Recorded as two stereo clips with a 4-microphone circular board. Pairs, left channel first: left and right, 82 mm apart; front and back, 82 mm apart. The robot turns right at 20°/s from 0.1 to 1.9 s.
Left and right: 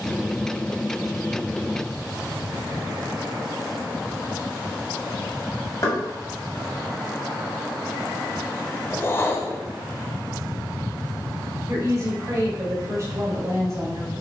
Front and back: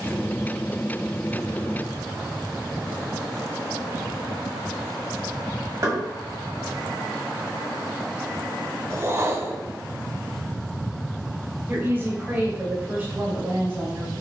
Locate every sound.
5.8 s knocking: 130° left, 1.8 m
8.9 s a whoosh: 135° left, 0.6 m
11.7 s a woman speaking: 125° right, 1.2 m